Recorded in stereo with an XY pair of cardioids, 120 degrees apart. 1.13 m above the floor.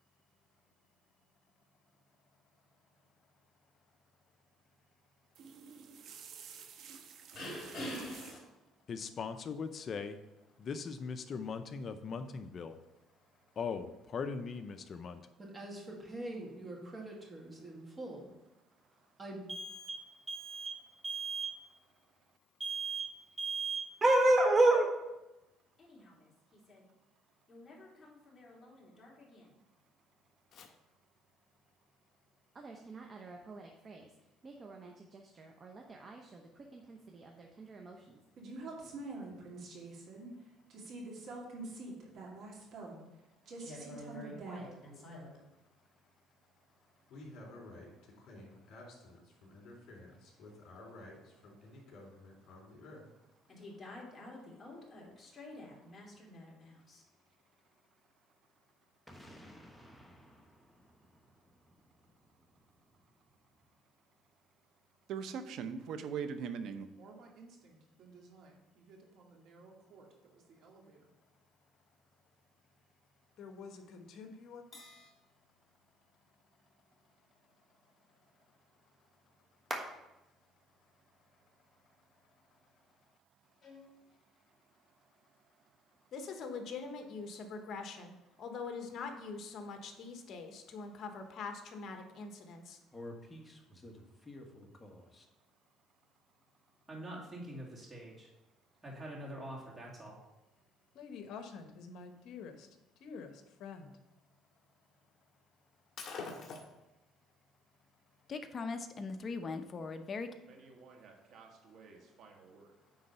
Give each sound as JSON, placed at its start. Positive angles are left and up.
{"t": 5.3, "sound": "a running tap", "azimuth_deg": -65, "distance_m": 0.9}
{"t": 7.3, "sound": "throat clearing", "azimuth_deg": 30, "distance_m": 5.0}
{"t": 8.9, "sound": "a man speaking", "azimuth_deg": 40, "distance_m": 0.6}
{"t": 15.4, "sound": "a woman speaking", "azimuth_deg": -20, "distance_m": 2.0}
{"t": 19.5, "sound": "an alarm", "azimuth_deg": -20, "distance_m": 1.4}
{"t": 24.0, "sound": "a dog barking", "azimuth_deg": -25, "distance_m": 1.5}
{"t": 25.8, "sound": "a woman speaking", "azimuth_deg": 20, "distance_m": 4.0}
{"t": 30.5, "sound": "chopping", "azimuth_deg": 55, "distance_m": 0.9}
{"t": 32.5, "sound": "a woman speaking", "azimuth_deg": -30, "distance_m": 0.9}
{"t": 38.4, "sound": "a woman speaking", "azimuth_deg": -60, "distance_m": 2.5}
{"t": 43.6, "sound": "a woman speaking", "azimuth_deg": 25, "distance_m": 4.5}
{"t": 47.1, "sound": "a man speaking", "azimuth_deg": 65, "distance_m": 4.0}
{"t": 53.5, "sound": "a woman speaking", "azimuth_deg": 25, "distance_m": 3.0}
{"t": 59.1, "sound": "an explosion", "azimuth_deg": 0, "distance_m": 1.1}
{"t": 65.1, "sound": "a man speaking", "azimuth_deg": -65, "distance_m": 0.8}
{"t": 67.0, "sound": "a woman speaking", "azimuth_deg": -65, "distance_m": 2.0}
{"t": 73.4, "sound": "a woman speaking", "azimuth_deg": 60, "distance_m": 1.1}
{"t": 74.7, "sound": "a bell", "azimuth_deg": 25, "distance_m": 3.5}
{"t": 79.7, "sound": "a clap", "azimuth_deg": -15, "distance_m": 1.3}
{"t": 83.6, "sound": "a violin", "azimuth_deg": 40, "distance_m": 4.5}
{"t": 86.1, "sound": "a woman speaking", "azimuth_deg": 55, "distance_m": 1.3}
{"t": 92.9, "sound": "a man speaking", "azimuth_deg": 15, "distance_m": 1.5}
{"t": 96.9, "sound": "a man speaking", "azimuth_deg": -20, "distance_m": 2.5}
{"t": 101.0, "sound": "a woman speaking", "azimuth_deg": 70, "distance_m": 1.1}
{"t": 106.0, "sound": "breaking glass", "azimuth_deg": 50, "distance_m": 1.6}
{"t": 108.3, "sound": "a woman speaking", "azimuth_deg": 35, "distance_m": 0.8}
{"t": 110.4, "sound": "a man speaking", "azimuth_deg": -60, "distance_m": 1.7}